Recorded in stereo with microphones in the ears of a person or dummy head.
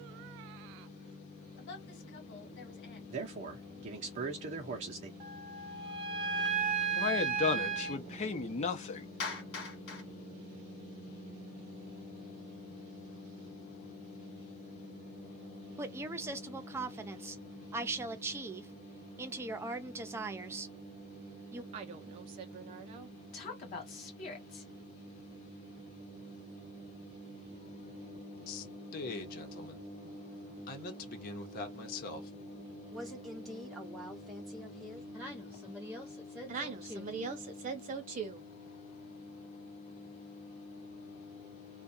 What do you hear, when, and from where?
1.6 s a woman speaking: 65° left (ahead or behind), 1.5 m
3.1 s a man speaking: 40° right (ahead or behind), 0.6 m
5.2 s a flute: 35° right (ahead or behind), 0.6 m
7.0 s a man speaking: 40° left (ahead or behind), 0.7 m
9.2 s a clap: 65° left (ahead or behind), 1.5 m
15.8 s a woman speaking: 15° right (ahead or behind), 0.5 m
21.7 s a woman speaking: 35° right (ahead or behind), 0.5 m
23.3 s a woman speaking: 45° left (ahead or behind), 1.2 m
28.5 s a man speaking: 50° left (ahead or behind), 0.9 m
32.9 s a woman speaking: centre (ahead or behind), 0.6 m
35.1 s a woman speaking: 5° right (ahead or behind), 0.8 m
36.5 s a woman speaking: 45° right (ahead or behind), 0.8 m